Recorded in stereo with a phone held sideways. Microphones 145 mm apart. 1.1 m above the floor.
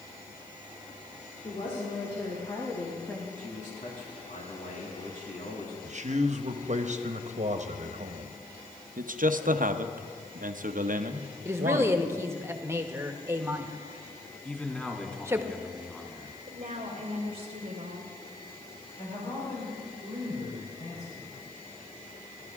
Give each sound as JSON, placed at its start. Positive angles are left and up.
{"t": 1.4, "sound": "a woman speaking", "side_deg": 40, "distance_m": 3.0}
{"t": 3.4, "sound": "a man speaking", "side_deg": 55, "distance_m": 2.5}
{"t": 5.8, "sound": "a man speaking", "side_deg": -50, "distance_m": 1.2}
{"t": 9.0, "sound": "a man speaking", "side_deg": -60, "distance_m": 0.8}
{"t": 11.4, "sound": "a woman speaking", "side_deg": -15, "distance_m": 1.2}
{"t": 14.4, "sound": "a man speaking", "side_deg": 10, "distance_m": 2.5}
{"t": 16.5, "sound": "a woman speaking", "side_deg": -40, "distance_m": 4.5}
{"t": 19.0, "sound": "a man speaking", "side_deg": 50, "distance_m": 4.0}